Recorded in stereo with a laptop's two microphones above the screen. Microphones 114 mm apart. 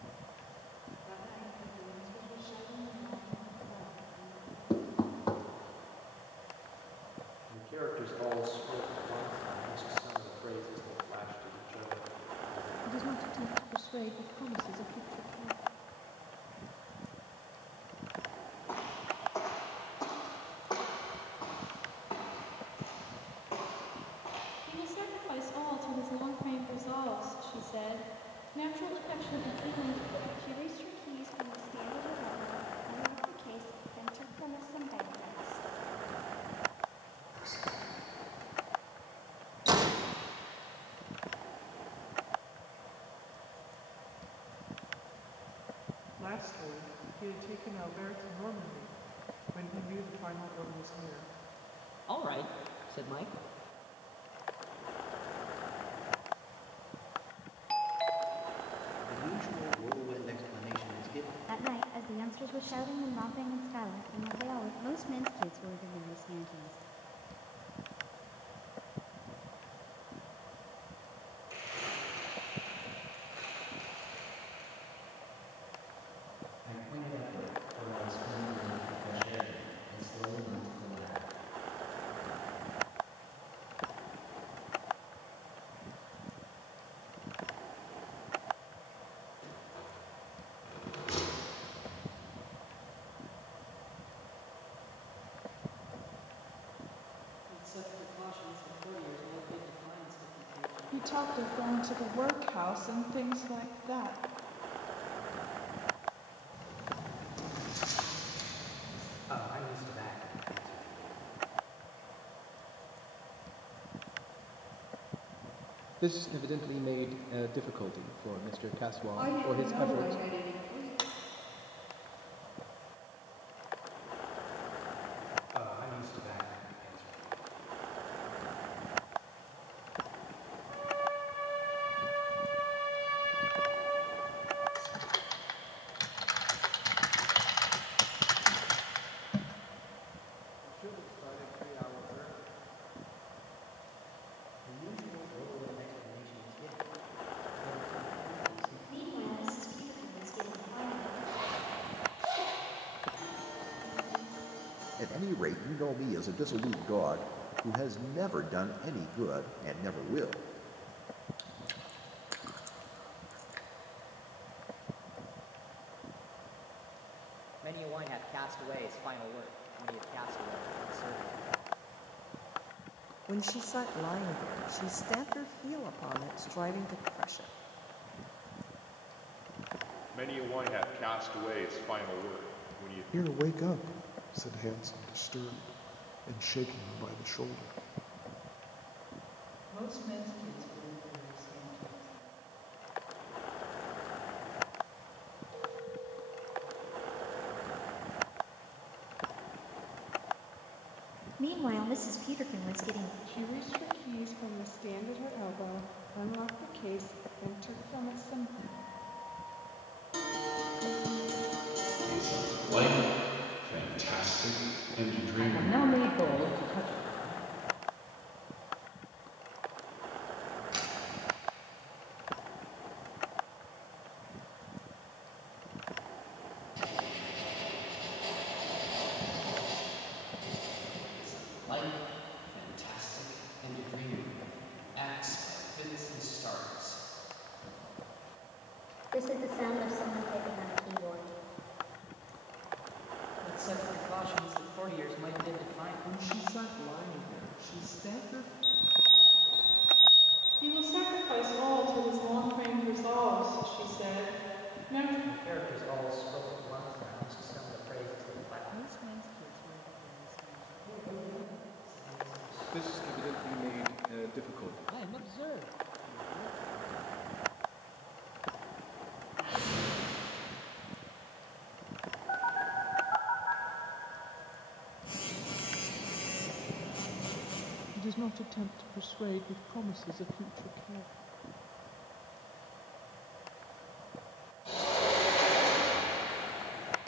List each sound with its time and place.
1.1 s a woman speaking: 20° left (ahead or behind), 4 m; by 4.6 s 65° left (ahead or behind), 4 m
4.7 s knocking: 40° left (ahead or behind), 0.8 m
7.5 s a man speaking: 60° right (ahead or behind), 3 m
12.8 s a woman speaking: 35° left (ahead or behind), 1.4 m
18.7 s footsteps: 20° left (ahead or behind), 3 m; by 24.5 s 65° left (ahead or behind), 4.5 m
24.7 s a woman speaking: 65° left (ahead or behind), 1.6 m
29.0 s laughter: 50° left (ahead or behind), 5 m
30.4 s a woman speaking: 80° left, 1.8 m
37.3 s whispering: 30° right (ahead or behind), 3.5 m
39.7 s a gunshot: 35° right (ahead or behind), 0.7 m
46.2 s a woman speaking: 20° right (ahead or behind), 1.2 m
52.1 s a woman speaking: 50° left (ahead or behind), 1.0 m
57.7 s a doorbell: 10° left (ahead or behind), 0.6 m
59.1 s a man speaking: 5° left (ahead or behind), 2.5 m
61.5 s a woman speaking: 20° right (ahead or behind), 1.0 m
64.8 s a woman speaking: 5° left (ahead or behind), 0.5 m
71.5 s crumpling: 35° right (ahead or behind), 6 m
76.7 s a man speaking: 45° right (ahead or behind), 4 m
89.4 s a rattle: 60° left (ahead or behind), 1.5 m
91.6 s a rattle: 65° left (ahead or behind), 2 m
97.5 s a man speaking: 65° right (ahead or behind), 2 m
100.9 s a woman speaking: 40° right (ahead or behind), 1.4 m
106.5 s writing: 35° left (ahead or behind), 3.5 m
109.3 s a man speaking: 25° left (ahead or behind), 3 m
116.0 s a man speaking: 40° right (ahead or behind), 0.6 m
119.2 s a woman speaking: 50° right (ahead or behind), 2.5 m
121.0 s a clap: 45° left (ahead or behind), 0.9 m
125.5 s a man speaking: 75° right (ahead or behind), 3.5 m
130.7 s a trumpet: 55° right (ahead or behind), 5 m
134.8 s typing on a keyboard: 35° left (ahead or behind), 0.5 m
140.6 s a man speaking: 30° left (ahead or behind), 1.1 m
144.7 s a man speaking: 35° left (ahead or behind), 4 m
148.9 s a woman speaking: 70° left (ahead or behind), 4.5 m
151.2 s a zipper: 35° right (ahead or behind), 2 m
153.2 s a guitar: 20° left (ahead or behind), 5.5 m
155.0 s a man speaking: 30° right (ahead or behind), 0.5 m
161.4 s chewing: 20° right (ahead or behind), 0.5 m
167.6 s a man speaking: 25° right (ahead or behind), 0.6 m
173.3 s a woman speaking: 25° left (ahead or behind), 0.5 m
180.1 s a man speaking: 5° left (ahead or behind), 1.8 m
183.1 s a man speaking: 25° left (ahead or behind), 0.7 m
189.7 s a woman speaking: 10° right (ahead or behind), 3.5 m
195.5 s a phone ringing: 85° right, 3 m
201.4 s a woman speaking: 20° right (ahead or behind), 1.4 m
203.3 s a woman speaking: 55° left (ahead or behind), 1.0 m
208.6 s a guitar: 50° left (ahead or behind), 5.5 m
210.1 s a guitar: 55° right (ahead or behind), 2.5 m
212.1 s a man speaking: 80° right, 5 m
215.4 s a man speaking: 40° left (ahead or behind), 1.5 m
220.7 s a camera shutter: 40° right (ahead or behind), 1.0 m
226.8 s writing: 45° right (ahead or behind), 3.5 m
231.1 s a man speaking: 55° left (ahead or behind), 5 m
237.6 s typing on a keyboard: 5° right (ahead or behind), 1.9 m
243.4 s a man speaking: 10° right (ahead or behind), 1.8 m
246.0 s a woman speaking: 30° left (ahead or behind), 1.8 m
248.6 s a fire alarm: 45° left (ahead or behind), 2.5 m
250.6 s a woman speaking: 70° right (ahead or behind), 3.5 m
255.2 s a man speaking: 5° left (ahead or behind), 4 m
258.7 s a woman speaking: 60° right (ahead or behind), 1.2 m
260.9 s a man speaking: 80° right, 6 m
262.7 s a man speaking: 10° left (ahead or behind), 1.6 m
264.9 s a man speaking: 45° left (ahead or behind), 0.6 m
269.4 s a whoosh: 55° right (ahead or behind), 3 m
272.3 s a phone buzzing: 50° left (ahead or behind), 1.2 m
277.9 s a woman speaking: 40° left (ahead or behind), 0.6 m
284.6 s a sliding door: 55° left (ahead or behind), 5 m